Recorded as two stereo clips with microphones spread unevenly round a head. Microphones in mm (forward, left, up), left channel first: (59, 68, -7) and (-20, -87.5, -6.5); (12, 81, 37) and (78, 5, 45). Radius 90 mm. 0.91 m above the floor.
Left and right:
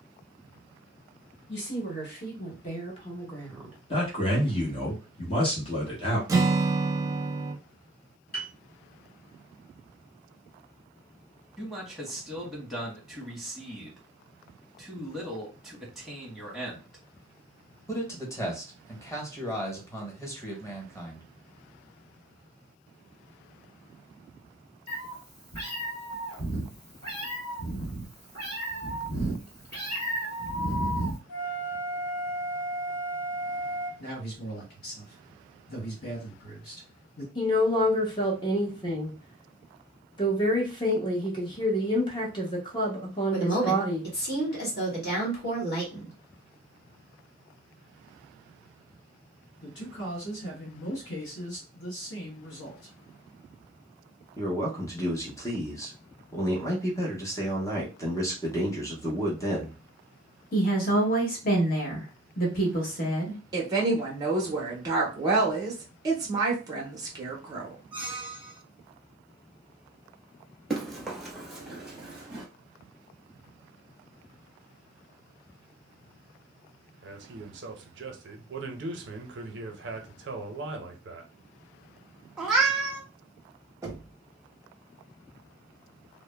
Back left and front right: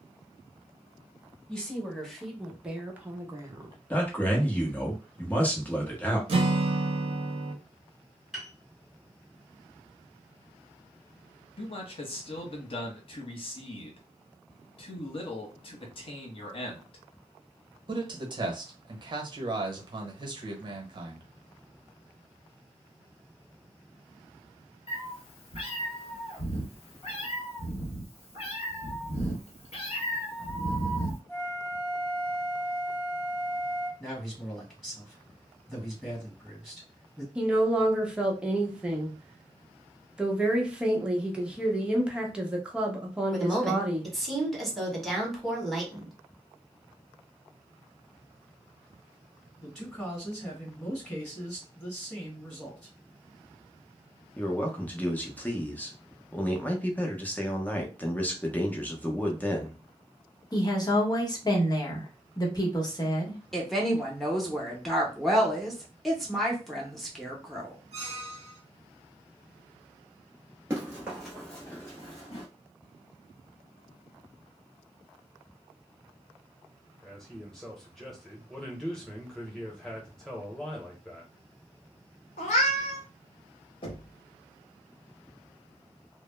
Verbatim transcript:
You see where her feet went bare upon the ground. Not Granny, you know. You mustn't let it happen. Too much has still been done to recede. Too little to attain your end. Put it to the test and cast your eyes upon the history of mankind. Now he's more like himself, though he's badly bruised. He no longer felt anything. Though very faintly, he could hear the impact of the club upon his body. For the moment, it seemed as though the downpour lightened. The two causes have in most cases the same result. You are welcome to do as you please, only it might be better to stay all night than risk the dangers of the wood then. He has always been there, the people said. If anyone knows where a dark well is, it's my friend the Scarecrow. As he himself suggested, what inducement could he have had to tell a lie like that?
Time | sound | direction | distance
1.5 | a woman speaking | 55° left | 1.5 m
3.9 | a man speaking | 85° left | 1.0 m
6.3 | a guitar | 50° right | 0.6 m
8.3 | a piano | 40° left | 1.4 m
11.6 | a man speaking | 155° left | 0.8 m
17.9 | a man speaking | 10° right | 1.0 m
24.9 | a cat meowing | 130° left | 1.3 m
31.3 | a flute | 65° left | 1.1 m
34.0 | a man speaking | 50° left | 1.5 m
37.4 | a woman speaking | 30° left | 0.8 m
43.3 | a woman speaking | 45° left | 1.4 m
49.6 | a man speaking | 50° left | 1.6 m
54.4 | a man speaking | 105° left | 0.7 m
60.5 | a woman speaking | 95° left | 1.1 m
63.5 | a woman speaking | 155° right | 0.7 m
67.9 | a squeak | 35° right | 0.8 m
70.7 | running footsteps | 25° right | 0.9 m
77.0 | a man speaking | 145° right | 0.6 m
82.4 | a cat meowing | 155° left | 0.6 m
83.8 | knocking | 170° left | 0.6 m